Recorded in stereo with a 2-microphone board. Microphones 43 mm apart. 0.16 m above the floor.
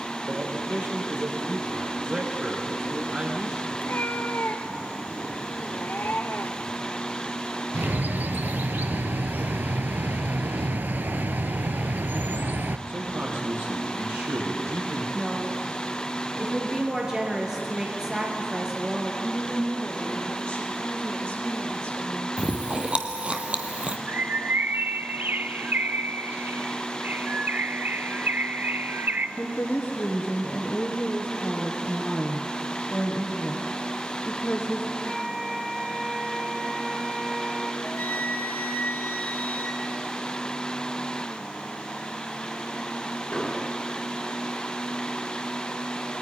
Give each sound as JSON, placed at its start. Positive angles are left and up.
{"t": 0.3, "sound": "a man speaking", "side_deg": -40, "distance_m": 4.0}
{"t": 2.1, "sound": "a man speaking", "side_deg": -20, "distance_m": 2.0}
{"t": 3.8, "sound": "a cat meowing", "side_deg": 55, "distance_m": 1.2}
{"t": 7.7, "sound": "a bird", "side_deg": -50, "distance_m": 0.7}
{"t": 12.9, "sound": "a man speaking", "side_deg": -75, "distance_m": 6.5}
{"t": 15.1, "sound": "a woman speaking", "side_deg": -10, "distance_m": 3.0}
{"t": 19.2, "sound": "a woman speaking", "side_deg": 20, "distance_m": 5.0}
{"t": 22.4, "sound": "chewing", "side_deg": -30, "distance_m": 1.3}
{"t": 24.1, "sound": "a bird", "side_deg": -50, "distance_m": 0.7}
{"t": 29.4, "sound": "a woman speaking", "side_deg": 55, "distance_m": 2.0}
{"t": 35.0, "sound": "a flute", "side_deg": 0, "distance_m": 1.3}
{"t": 37.8, "sound": "a flute", "side_deg": 50, "distance_m": 3.0}
{"t": 43.3, "sound": "an explosion", "side_deg": 15, "distance_m": 1.8}